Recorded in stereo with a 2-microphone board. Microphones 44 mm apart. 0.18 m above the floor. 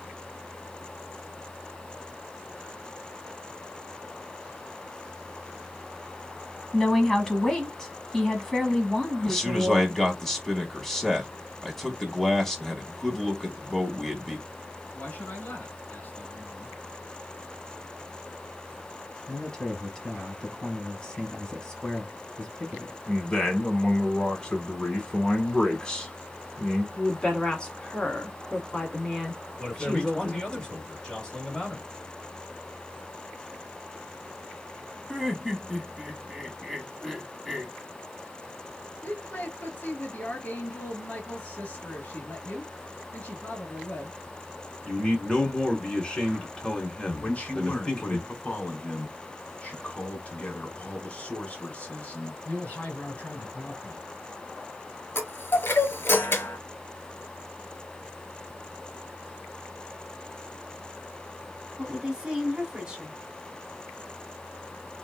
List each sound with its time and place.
6.7 s a woman speaking: 15° left (ahead or behind), 1.2 m
9.2 s a man speaking: 5° left (ahead or behind), 1.0 m
14.9 s a man speaking: 50° left (ahead or behind), 2.5 m
19.3 s a man speaking: 20° left (ahead or behind), 1.0 m
23.1 s a man speaking: 20° left (ahead or behind), 1.1 m
26.9 s a woman speaking: 20° left (ahead or behind), 1.4 m
29.6 s a man speaking: 15° left (ahead or behind), 2.0 m
35.1 s laughter: centre (ahead or behind), 1.0 m
39.0 s a woman speaking: 30° left (ahead or behind), 2 m
44.9 s a man speaking: 20° left (ahead or behind), 1.5 m
47.2 s a man speaking: 30° left (ahead or behind), 1.5 m
52.5 s a man speaking: 45° left (ahead or behind), 2.5 m
55.1 s a chime: 70° left (ahead or behind), 0.8 m
61.8 s a woman speaking: 25° right (ahead or behind), 1.7 m